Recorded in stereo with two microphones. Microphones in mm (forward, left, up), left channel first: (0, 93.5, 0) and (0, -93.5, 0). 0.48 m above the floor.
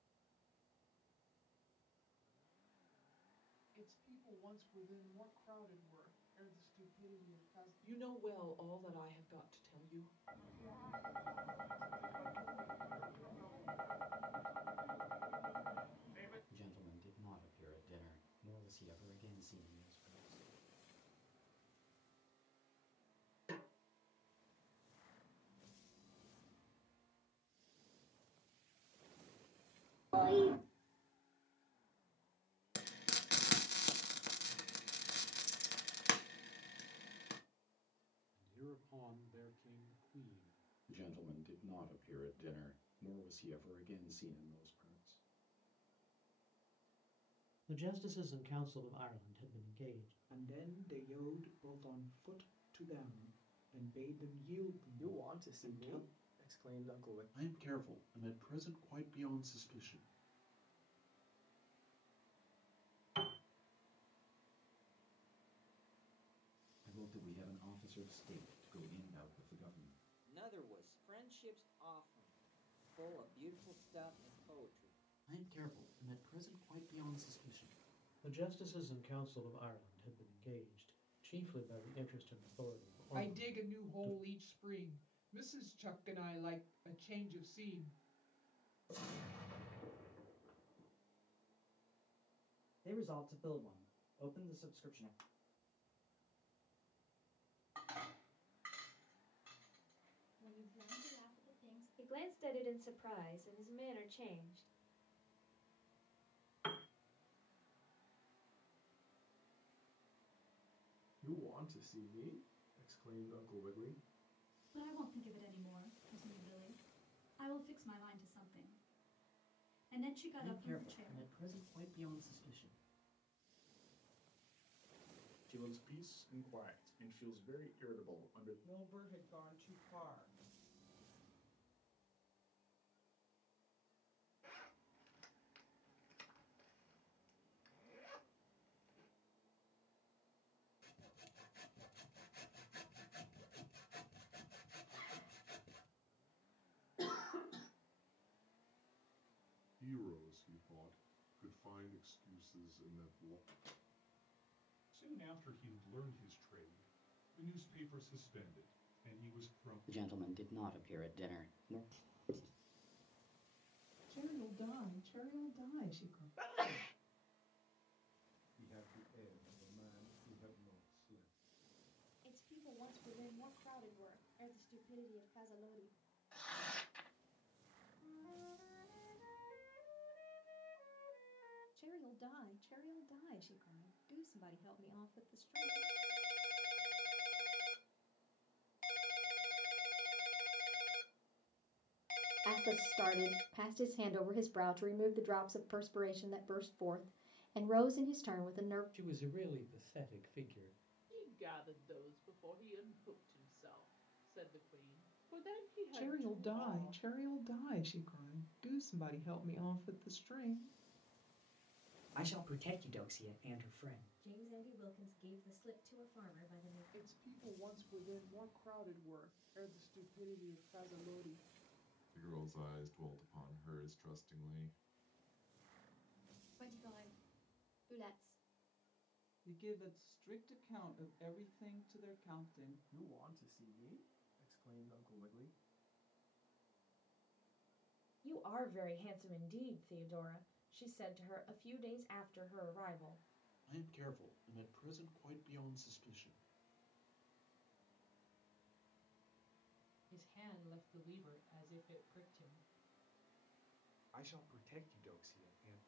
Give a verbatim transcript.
Its people once within more crowded were, ere the stupidity of past. You know well all that I have got to tell you. The gentleman did not appear at dinner, nor was he ever again seen in those parts. Hereupon there came the Queen. The gentleman did not appear at dinner, nor was he ever again seen in those parts. The Justices and Council of Ireland had been engaged. And then they yode both on foot to them, and bade them yield them. You want to see me? Tell... exclaimed Uncle Wick. I am careful, and at present quite beyond suspicion. I vote that we have an officer of state to go in and out with the government. Another was Friendship's Offering, full of beautiful stuff and poetry. I am careful, and at present quite beyond suspicion. The Justices and Council of Ireland had been engaged, chiefly by the interest and authority of Ormond. I dig a new hole each spring. Missus Chuck and I like a change of scene. They resolved to build one. Open the subscription. When you plan to laugh at the things... He glanced at it in surprise, and his manner changed. You want to see me? Exclaimed Uncle Wiggily. But I won't think of it anymore, continued Billy. I will fix my mind to something. And then she got up from her chair. And at present quite beyond suspicion. She loves peace and quiet, and feels very irritable under... Milburn had gone too far. Heroes, he thought, could find excuses in that book. Soon after he had learned his trade, the newspaper suspended, and he was thrown. The gentleman did not appear at dinner, nor... Cherry will die, Cherry will die, she cried. He had the air of a man who had not slept. Its people once within more crowded were, ere the stupidity of Pazzalotti. Cherry will die, Cherry will die, she cried. Do somebody help me off with the string. Athos started, passed his hand over his brow to remove the drops of perspiration that burst forth, and rose in his turn with a nerve. She was a really pathetic figure. He gathered those before he unhooked himself, said the Queen. For then he had Cherry will die, off. Cherry will die, she cried. Do somebody help me off with the string. I shall protect Eudoxia and her friend. James Andy Wilkins gave the slip to a farmer by the name. Its people once within more crowded were, ere the stupidity of Pazzalotti. The girl's eyes dwelt upon hers trustingly. Twenty-five. Bullets. You give a strict account of everything to their captain. You want to see me? Exclaimed Uncle Wiggily. You are very handsome indeed, Theodora, she said to her a few days after her arrival. I am careful, and at present quite beyond suspicion. His hand left the lever as if it pricked him. I shall protect Eudoxia and...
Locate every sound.
3.7 s a woman speaking: 5° left (ahead or behind), 3.5 m
7.8 s a woman speaking: 35° left (ahead or behind), 1.6 m
10.3 s tapping: 10° left (ahead or behind), 1.1 m
16.5 s a man speaking: 15° left (ahead or behind), 4 m
23.5 s a snare drum: 10° right (ahead or behind), 2.5 m
30.1 s a toilet flushing: 25° right (ahead or behind), 0.7 m
32.8 s frying: 65° left (ahead or behind), 0.7 m
38.4 s a man speaking: 20° right (ahead or behind), 0.8 m
40.9 s a man speaking: 15° left (ahead or behind), 1.7 m
47.7 s a man speaking: 35° right (ahead or behind), 1.1 m
50.3 s a woman speaking: 30° right (ahead or behind), 1.1 m
55.0 s a man speaking: 20° right (ahead or behind), 1.0 m
57.3 s a woman speaking: centre (ahead or behind), 2.5 m
63.1 s a piano: 40° right (ahead or behind), 1.1 m
66.8 s a man speaking: 10° right (ahead or behind), 1.9 m
70.3 s a man speaking: 30° right (ahead or behind), 0.8 m
75.3 s a woman speaking: 20° right (ahead or behind), 1.3 m
78.2 s a man speaking: 35° left (ahead or behind), 1.6 m
83.1 s a woman speaking: 35° right (ahead or behind), 1.1 m
88.9 s an explosion: 10° left (ahead or behind), 2.5 m
92.8 s a man speaking: 10° left (ahead or behind), 2 m
95.2 s crushing: 15° right (ahead or behind), 1.5 m
97.8 s dishes clattering: 10° right (ahead or behind), 1.8 m
100.4 s a woman speaking: 30° left (ahead or behind), 2.5 m
102.0 s a woman speaking: 30° left (ahead or behind), 1.8 m
106.6 s a piano: 10° left (ahead or behind), 0.5 m
111.2 s a man speaking: 10° right (ahead or behind), 2 m
114.7 s a woman speaking: 25° left (ahead or behind), 4 m
120.4 s a woman speaking: 5° left (ahead or behind), 2.5 m
125.5 s a man speaking: 25° left (ahead or behind), 1.7 m
128.6 s a woman speaking: 15° left (ahead or behind), 3 m
134.4 s a zipper: 10° left (ahead or behind), 1.9 m
140.8 s sawing: 55° left (ahead or behind), 0.7 m
144.9 s a zipper: 25° left (ahead or behind), 1.5 m
147.0 s a cough: 20° left (ahead or behind), 1.3 m
149.8 s a man speaking: centre (ahead or behind), 3 m
153.5 s a microwave: 15° left (ahead or behind), 1.6 m
154.9 s a man speaking: 25° left (ahead or behind), 3 m
159.9 s a man speaking: 5° left (ahead or behind), 0.7 m
161.9 s writing: 35° right (ahead or behind), 0.7 m
164.1 s a woman speaking: 25° left (ahead or behind), 3.5 m
166.4 s a sneeze: 5° left (ahead or behind), 0.7 m
168.6 s a man speaking: 20° left (ahead or behind), 2.5 m
172.2 s a woman speaking: 30° left (ahead or behind), 1.0 m
176.3 s tearing paper: 5° left (ahead or behind), 0.7 m
178.0 s a flute: 15° left (ahead or behind), 3 m
181.8 s a woman speaking: 30° left (ahead or behind), 1.0 m
185.6 s a ringtone: 50° left (ahead or behind), 0.7 m
192.4 s a woman speaking: 25° right (ahead or behind), 0.8 m
198.9 s a man speaking: 45° right (ahead or behind), 0.9 m
201.1 s a woman speaking: 20° right (ahead or behind), 0.9 m
205.9 s a woman speaking: 35° left (ahead or behind), 0.9 m
212.2 s a man speaking: 30° right (ahead or behind), 1.0 m
214.2 s a woman speaking: 15° left (ahead or behind), 3.5 m
216.9 s a woman speaking: 20° right (ahead or behind), 0.7 m
222.1 s a man speaking: centre (ahead or behind), 1.5 m
226.6 s a woman speaking: centre (ahead or behind), 2 m
229.4 s a woman speaking: 25° left (ahead or behind), 0.9 m
232.9 s a man speaking: 10° left (ahead or behind), 3 m
238.2 s a woman speaking: 25° left (ahead or behind), 0.8 m
243.7 s a woman speaking: 35° left (ahead or behind), 1.0 m
250.1 s a woman speaking: 20° left (ahead or behind), 3 m
254.1 s a man speaking: 10° right (ahead or behind), 1.1 m